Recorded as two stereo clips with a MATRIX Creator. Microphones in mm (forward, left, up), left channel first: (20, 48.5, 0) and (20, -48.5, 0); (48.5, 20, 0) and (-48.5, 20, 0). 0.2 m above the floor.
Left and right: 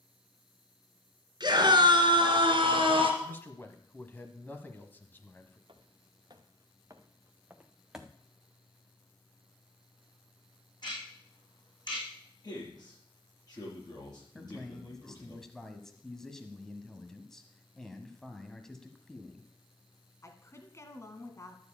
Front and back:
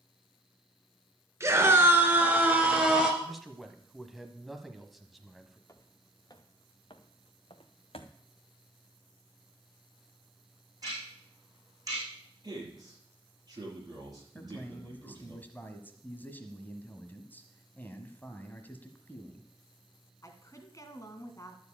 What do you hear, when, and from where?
1.4 s a scream: 120° right, 2 m; by 3.1 s 100° right, 3 m
3.2 s a man speaking: 90° left, 1.1 m
5.7 s footsteps: 55° right, 1.7 m; by 8.1 s straight ahead, 1.4 m
10.8 s ticking: 130° left, 5 m
12.4 s a man speaking: 130° left, 5 m
14.3 s a man speaking: 15° left, 1.1 m
20.2 s a woman speaking: 40° left, 1.7 m